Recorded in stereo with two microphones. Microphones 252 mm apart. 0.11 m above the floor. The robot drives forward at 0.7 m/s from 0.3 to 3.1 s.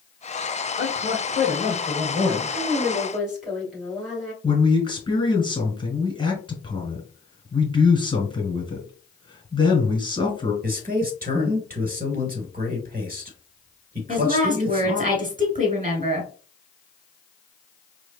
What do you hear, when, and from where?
0.8 s a man speaking: 20° right (ahead or behind), 2.5 m; by 2.5 s 15° right (ahead or behind), 3.5 m
2.5 s a woman speaking: 5° right (ahead or behind), 2.5 m
4.4 s a man speaking: 20° left (ahead or behind), 1.8 m
10.6 s a man speaking: 40° right (ahead or behind), 1.6 m
14.1 s a woman speaking: 30° right (ahead or behind), 1.4 m